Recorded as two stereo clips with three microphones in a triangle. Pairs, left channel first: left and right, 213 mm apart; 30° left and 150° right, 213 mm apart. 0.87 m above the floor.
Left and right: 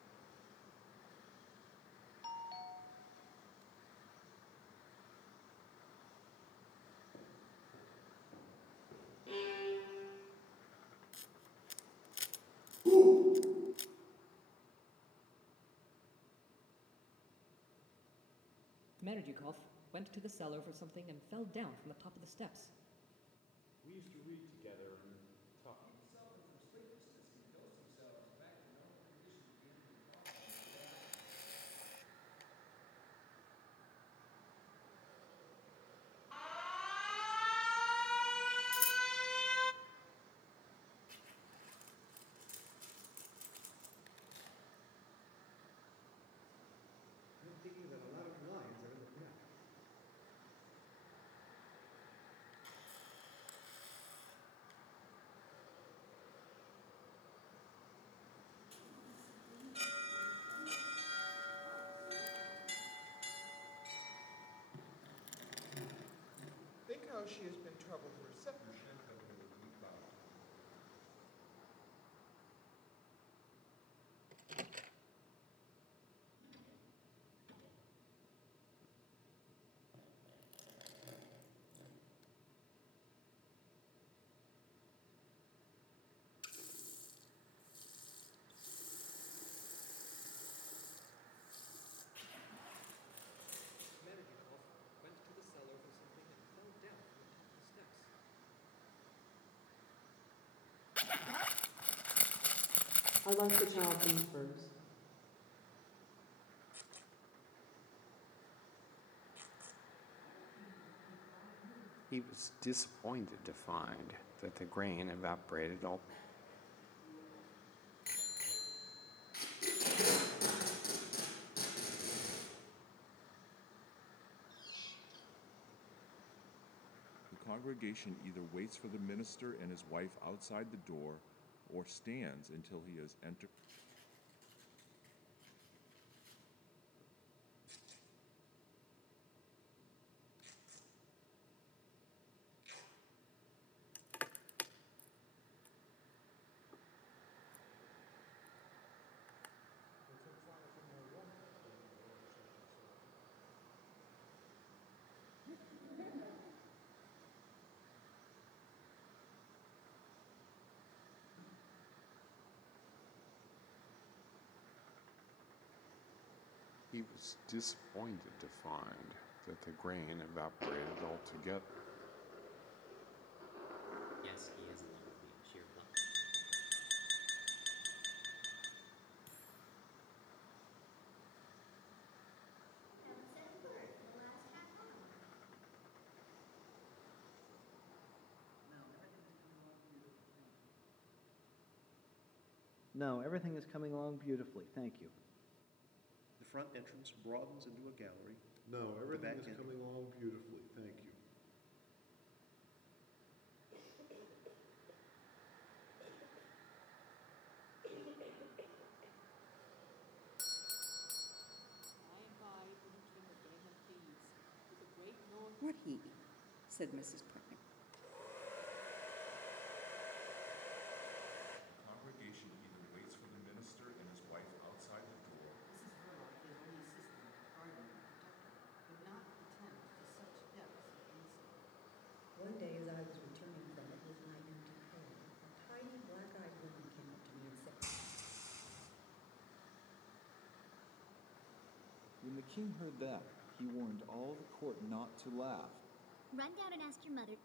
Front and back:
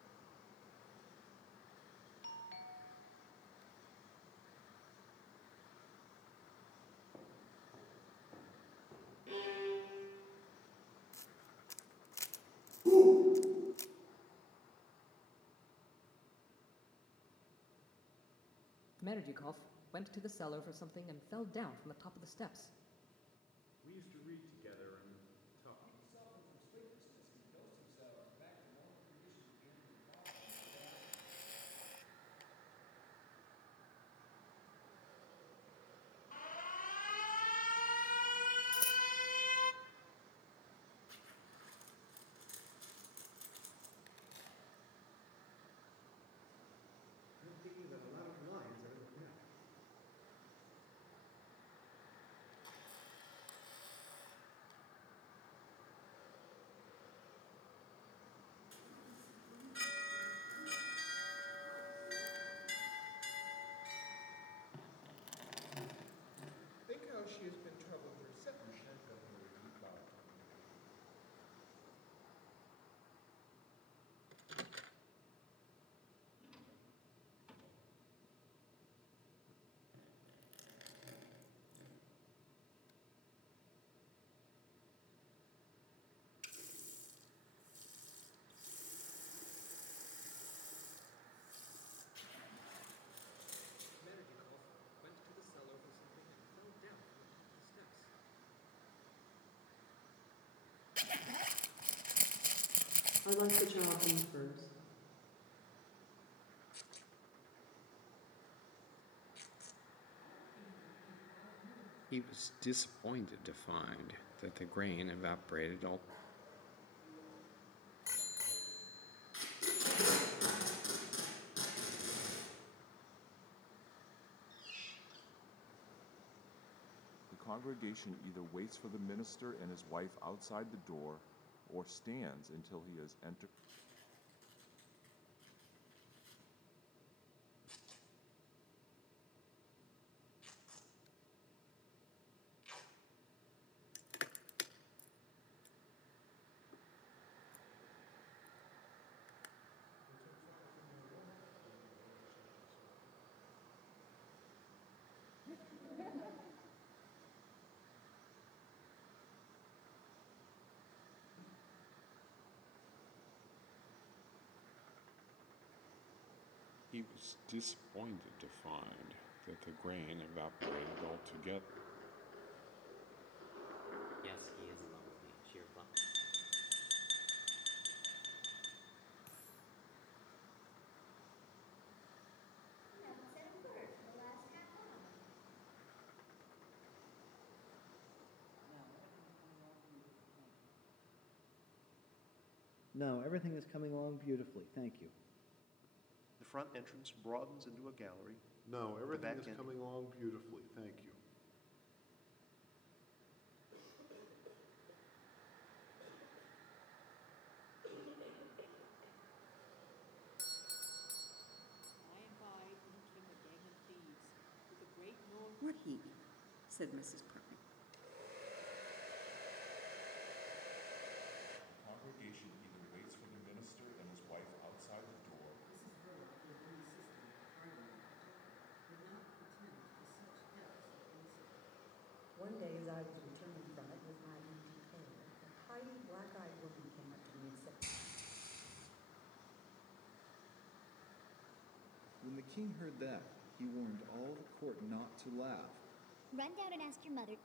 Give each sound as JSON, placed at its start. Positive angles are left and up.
{"t": 2.2, "sound": "a doorbell", "azimuth_deg": -160, "distance_m": 2.0}
{"t": 7.1, "sound": "footsteps", "azimuth_deg": 130, "distance_m": 4.0}
{"t": 9.3, "sound": "a violin", "azimuth_deg": 155, "distance_m": 9.0}
{"t": 11.1, "sound": "a camera shutter", "azimuth_deg": 105, "distance_m": 0.7}
{"t": 12.8, "sound": "a shout", "azimuth_deg": -115, "distance_m": 1.0}
{"t": 19.0, "sound": "a man speaking", "azimuth_deg": -40, "distance_m": 1.3}
{"t": 23.8, "sound": "a man speaking", "azimuth_deg": 35, "distance_m": 2.5}
{"t": 25.8, "sound": "a man speaking", "azimuth_deg": 70, "distance_m": 4.5}
{"t": 30.1, "sound": "a camera shutter", "azimuth_deg": 65, "distance_m": 1.0}
{"t": 36.3, "sound": "an alarm", "azimuth_deg": 5, "distance_m": 1.0}
{"t": 38.7, "sound": "scissors", "azimuth_deg": 100, "distance_m": 0.5}
{"t": 41.1, "sound": "a zipper", "azimuth_deg": -140, "distance_m": 3.0}
{"t": 44.1, "sound": "a crack", "azimuth_deg": 60, "distance_m": 3.5}
{"t": 47.4, "sound": "a man speaking", "azimuth_deg": -125, "distance_m": 3.0}
{"t": 52.5, "sound": "a camera shutter", "azimuth_deg": 100, "distance_m": 4.5}
{"t": 58.7, "sound": "a chime", "azimuth_deg": -150, "distance_m": 2.5}
{"t": 64.7, "sound": "dripping", "azimuth_deg": -65, "distance_m": 4.0}
{"t": 66.9, "sound": "a woman speaking", "azimuth_deg": 0, "distance_m": 3.5}
{"t": 68.6, "sound": "a man speaking", "azimuth_deg": 70, "distance_m": 5.0}
{"t": 74.3, "sound": "a microwave", "azimuth_deg": -140, "distance_m": 0.7}
{"t": 76.4, "sound": "a drawer", "azimuth_deg": -65, "distance_m": 4.5}
{"t": 79.9, "sound": "dripping", "azimuth_deg": -160, "distance_m": 4.0}
{"t": 86.4, "sound": "a running tap", "azimuth_deg": 160, "distance_m": 2.0}
{"t": 92.2, "sound": "a zipper", "azimuth_deg": 10, "distance_m": 9.5}
{"t": 94.0, "sound": "a man speaking", "azimuth_deg": 50, "distance_m": 3.0}
{"t": 101.0, "sound": "a zipper", "azimuth_deg": 170, "distance_m": 1.0}
{"t": 103.2, "sound": "a woman speaking", "azimuth_deg": 15, "distance_m": 2.5}
{"t": 106.7, "sound": "tearing paper", "azimuth_deg": -10, "distance_m": 1.3}
{"t": 110.2, "sound": "a woman speaking", "azimuth_deg": 80, "distance_m": 8.0}
{"t": 112.1, "sound": "a man speaking", "azimuth_deg": 15, "distance_m": 0.8}
{"t": 116.1, "sound": "a bicycle bell", "azimuth_deg": 135, "distance_m": 2.0}
{"t": 119.3, "sound": "tape being pulled", "azimuth_deg": 45, "distance_m": 6.0}
{"t": 124.5, "sound": "a squeak", "azimuth_deg": 160, "distance_m": 1.8}
{"t": 127.3, "sound": "a man speaking", "azimuth_deg": 95, "distance_m": 0.5}
{"t": 133.6, "sound": "tearing paper", "azimuth_deg": -135, "distance_m": 7.5}
{"t": 137.7, "sound": "tearing paper", "azimuth_deg": -55, "distance_m": 4.0}
{"t": 143.9, "sound": "crushing", "azimuth_deg": 10, "distance_m": 0.7}
{"t": 150.1, "sound": "a man speaking", "azimuth_deg": -165, "distance_m": 5.0}
{"t": 155.5, "sound": "laughter", "azimuth_deg": -60, "distance_m": 1.4}
{"t": 161.4, "sound": "a snare drum", "azimuth_deg": 70, "distance_m": 3.5}
{"t": 166.9, "sound": "a man speaking", "azimuth_deg": 160, "distance_m": 0.8}
{"t": 170.6, "sound": "a dropped coin", "azimuth_deg": -165, "distance_m": 6.0}
{"t": 174.2, "sound": "a man speaking", "azimuth_deg": 110, "distance_m": 2.5}
{"t": 175.9, "sound": "tapping", "azimuth_deg": 95, "distance_m": 3.5}
{"t": 179.3, "sound": "a dropped coin", "azimuth_deg": 70, "distance_m": 7.0}
{"t": 182.9, "sound": "a woman speaking", "azimuth_deg": 75, "distance_m": 6.5}
{"t": 188.7, "sound": "a man speaking", "azimuth_deg": -90, "distance_m": 5.5}
{"t": 192.9, "sound": "a man speaking", "azimuth_deg": 10, "distance_m": 0.8}
{"t": 196.4, "sound": "a man speaking", "azimuth_deg": -65, "distance_m": 1.6}
{"t": 198.6, "sound": "a man speaking", "azimuth_deg": -60, "distance_m": 2.5}
{"t": 203.7, "sound": "a cough", "azimuth_deg": -140, "distance_m": 3.0}
{"t": 210.4, "sound": "a doorbell", "azimuth_deg": 180, "distance_m": 2.0}
{"t": 212.0, "sound": "a woman speaking", "azimuth_deg": -25, "distance_m": 2.5}
{"t": 215.6, "sound": "a woman speaking", "azimuth_deg": -140, "distance_m": 1.5}
{"t": 217.9, "sound": "a hair dryer", "azimuth_deg": 170, "distance_m": 3.0}
{"t": 221.7, "sound": "a man speaking", "azimuth_deg": 80, "distance_m": 4.0}
{"t": 225.7, "sound": "a man speaking", "azimuth_deg": 180, "distance_m": 8.0}
{"t": 232.4, "sound": "a woman speaking", "azimuth_deg": 135, "distance_m": 4.0}
{"t": 237.8, "sound": "frying", "azimuth_deg": -15, "distance_m": 4.5}
{"t": 242.2, "sound": "a man speaking", "azimuth_deg": -145, "distance_m": 1.2}
{"t": 246.3, "sound": "a woman speaking", "azimuth_deg": -100, "distance_m": 0.9}